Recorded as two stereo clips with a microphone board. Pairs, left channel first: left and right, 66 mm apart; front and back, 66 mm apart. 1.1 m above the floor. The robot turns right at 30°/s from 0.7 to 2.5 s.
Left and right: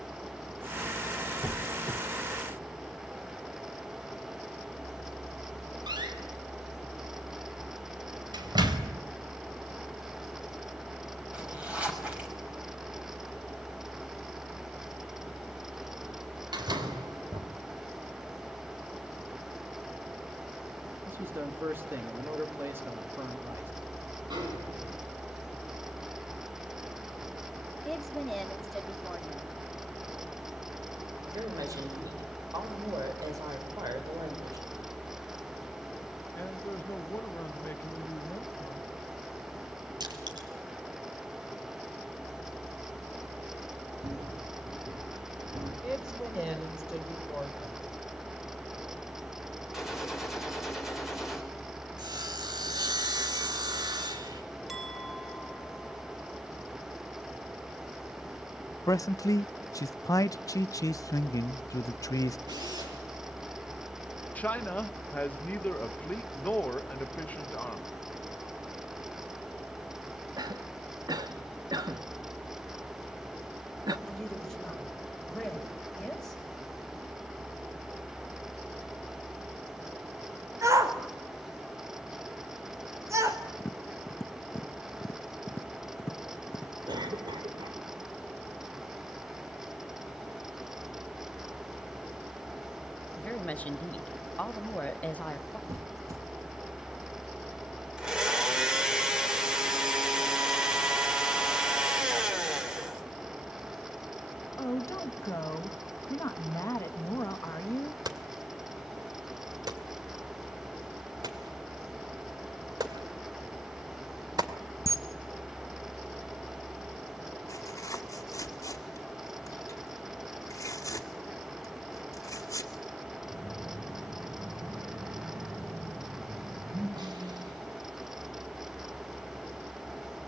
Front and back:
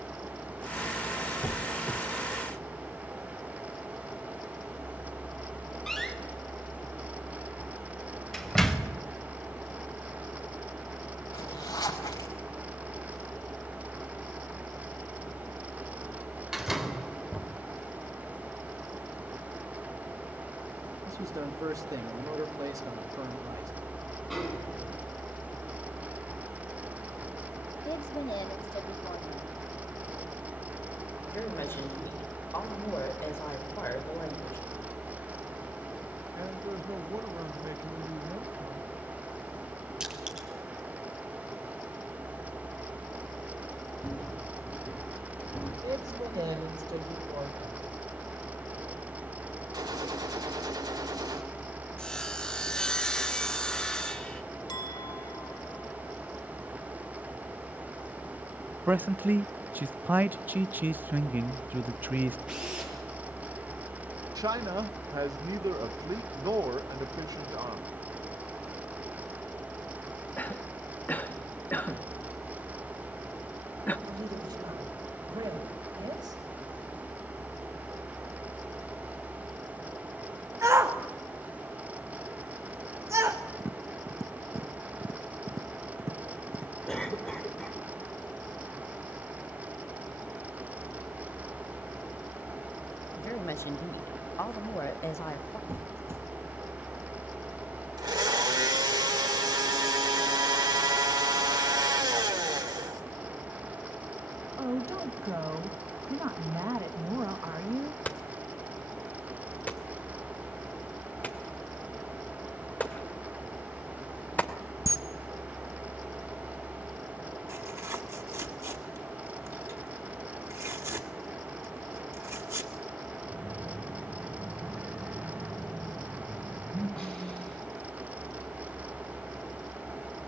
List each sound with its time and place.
1.4 s a squeak: 20° left, 0.7 m; by 2.0 s 35° left, 0.7 m
5.9 s a door slam: 85° right, 3.5 m
11.3 s a zipper: 20° right, 5 m
16.5 s a door slam: 95° right, 3.5 m
21.1 s a man speaking: 145° right, 2.5 m
24.3 s a snare drum: 90° right, 9 m
27.9 s a woman speaking: straight ahead, 1.9 m
31.2 s a woman speaking: 55° right, 5.5 m
36.4 s a man speaking: 145° left, 1.1 m
40.0 s crushing: 100° right, 4 m
44.0 s a rattle: 80° right, 10 m
45.8 s a woman speaking: 170° right, 4.5 m
49.7 s a gunshot: 175° right, 5 m
52.0 s sawing: 80° right, 3.5 m
54.7 s a clink: straight ahead, 4 m
58.8 s a man speaking: 120° left, 0.5 m
62.5 s a drill: 105° right, 10 m
64.3 s a man speaking: 160° left, 1.0 m
70.4 s a cough: 65° right, 1.6 m
74.1 s a woman speaking: 170° left, 4 m
80.6 s a shout: 135° right, 4.5 m
83.6 s tapping: 140° left, 0.7 m
86.9 s a cough: 80° right, 3.5 m
93.2 s a woman speaking: 25° left, 0.8 m
95.7 s a squeak: 125° right, 1.3 m
98.0 s a blender: 170° right, 2.5 m
104.6 s a woman speaking: 140° left, 1.5 m
108.0 s hammering: 70° right, 2 m
114.9 s a camera shutter: 135° right, 1.1 m
117.5 s tearing paper: 130° left, 1.8 m
123.3 s a phone buzzing: 115° right, 8 m
127.0 s a snare drum: 75° right, 5 m